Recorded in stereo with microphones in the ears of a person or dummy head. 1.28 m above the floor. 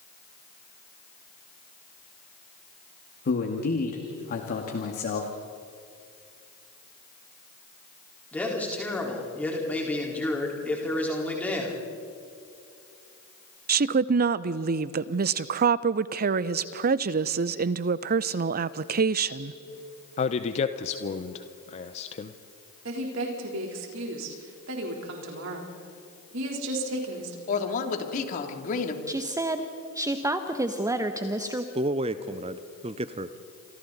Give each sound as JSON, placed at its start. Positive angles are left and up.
{"t": 3.2, "sound": "a man speaking", "side_deg": 50, "distance_m": 1.8}
{"t": 8.3, "sound": "a man speaking", "side_deg": 10, "distance_m": 4.0}
{"t": 13.7, "sound": "a woman speaking", "side_deg": -45, "distance_m": 0.6}
{"t": 20.2, "sound": "a man speaking", "side_deg": 35, "distance_m": 0.9}
{"t": 22.9, "sound": "a woman speaking", "side_deg": -70, "distance_m": 3.5}
{"t": 27.5, "sound": "a man speaking", "side_deg": 45, "distance_m": 3.0}
{"t": 29.1, "sound": "a woman speaking", "side_deg": -15, "distance_m": 0.9}
{"t": 31.8, "sound": "a man speaking", "side_deg": -25, "distance_m": 0.6}